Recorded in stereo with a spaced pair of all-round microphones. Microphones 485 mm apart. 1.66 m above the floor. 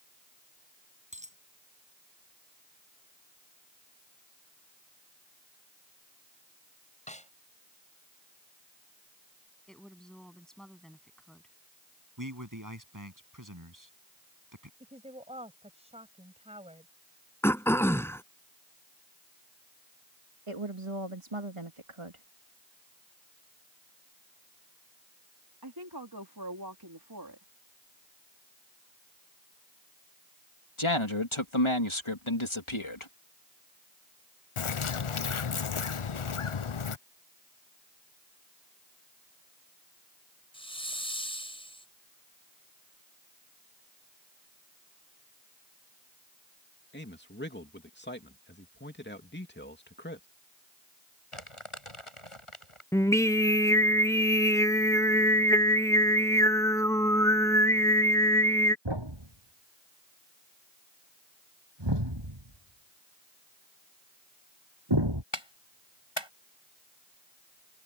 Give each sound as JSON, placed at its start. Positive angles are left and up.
{"t": 1.1, "sound": "a dropped coin", "side_deg": -15}
{"t": 7.1, "sound": "a snare drum", "side_deg": 15}
{"t": 9.7, "sound": "a woman speaking", "side_deg": 0}
{"t": 12.2, "sound": "a man speaking", "side_deg": -40}
{"t": 14.8, "sound": "a woman speaking", "side_deg": -10}
{"t": 17.4, "sound": "throat clearing", "side_deg": 5}
{"t": 20.5, "sound": "a woman speaking", "side_deg": -80}
{"t": 25.6, "sound": "a woman speaking", "side_deg": -45}
{"t": 30.8, "sound": "a man speaking", "side_deg": 70}
{"t": 34.6, "sound": "a bird", "side_deg": 75}
{"t": 40.5, "sound": "a hiss", "side_deg": 10}
{"t": 46.9, "sound": "a man speaking", "side_deg": 20}
{"t": 51.3, "sound": "crumpling", "side_deg": 85}
{"t": 52.9, "sound": "singing", "side_deg": 5}
{"t": 58.9, "sound": "a thud", "side_deg": -55}
{"t": 65.3, "sound": "a clap", "side_deg": 60}